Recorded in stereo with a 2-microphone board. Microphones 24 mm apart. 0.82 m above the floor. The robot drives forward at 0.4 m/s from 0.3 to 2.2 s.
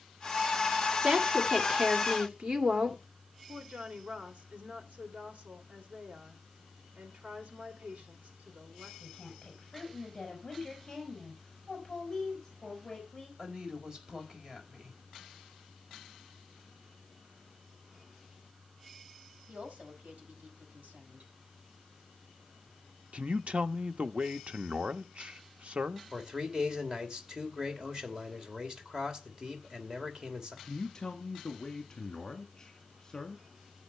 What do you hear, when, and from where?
1.0 s a woman speaking: 55° right (ahead or behind), 2.5 m; by 3.0 s 60° right (ahead or behind), 2 m
3.5 s a woman speaking: 75° right (ahead or behind), 3.5 m
9.0 s a woman speaking: 10° left (ahead or behind), 6 m
13.4 s a woman speaking: 25° right (ahead or behind), 4 m
19.5 s a woman speaking: 70° right (ahead or behind), 5 m
23.1 s a man speaking: 55° right (ahead or behind), 0.9 m
26.1 s a man speaking: 25° right (ahead or behind), 2.5 m
30.6 s a man speaking: 35° left (ahead or behind), 1.8 m